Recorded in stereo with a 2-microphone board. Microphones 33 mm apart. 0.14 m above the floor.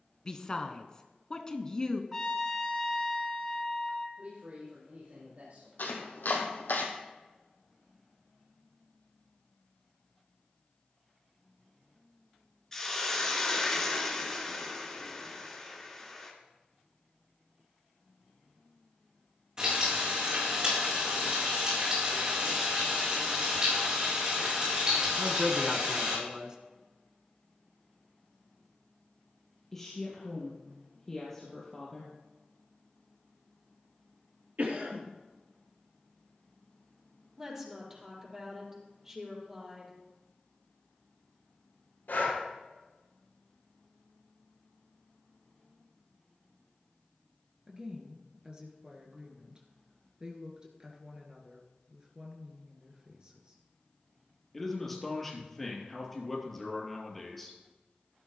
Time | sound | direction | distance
0.2 | a woman speaking | 25° left (ahead or behind) | 1.1 m
2.1 | a trumpet | 20° left (ahead or behind) | 1.6 m
4.2 | a man speaking | 45° right (ahead or behind) | 5.5 m
5.8 | chopping | 70° left (ahead or behind) | 2 m
12.7 | a hiss | 15° left (ahead or behind) | 2.5 m
19.6 | frying | 25° right (ahead or behind) | 4.5 m
25.2 | a man speaking | 25° right (ahead or behind) | 1.3 m
29.7 | a woman speaking | 10° left (ahead or behind) | 3 m
34.6 | a cough | 55° right (ahead or behind) | 3 m
37.4 | a woman speaking | 15° right (ahead or behind) | 4.5 m
42.1 | breathing | 70° left (ahead or behind) | 4.5 m
47.7 | a woman speaking | 25° right (ahead or behind) | 1.9 m
54.5 | a man speaking | 5° left (ahead or behind) | 3 m